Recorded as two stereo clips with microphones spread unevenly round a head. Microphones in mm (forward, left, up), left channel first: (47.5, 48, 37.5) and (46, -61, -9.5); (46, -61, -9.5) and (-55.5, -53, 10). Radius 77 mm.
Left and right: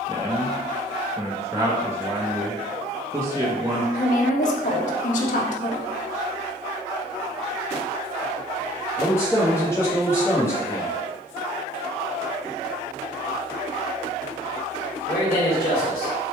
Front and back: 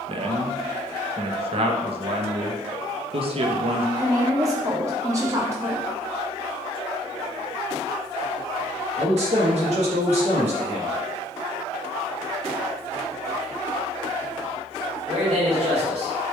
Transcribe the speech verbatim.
The end, and the crowd was wide awake. Lucy had one. Her manner was cold, and she talked to her. Old stones are just old stones to him. Where then is justice?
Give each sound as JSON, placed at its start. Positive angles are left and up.
{"t": 0.1, "sound": "a man speaking", "azimuth_deg": -170, "distance_m": 0.7}
{"t": 4.0, "sound": "a woman speaking", "azimuth_deg": 105, "distance_m": 0.6}
{"t": 9.0, "sound": "a man speaking", "azimuth_deg": 175, "distance_m": 0.8}
{"t": 15.1, "sound": "a man speaking", "azimuth_deg": 120, "distance_m": 1.7}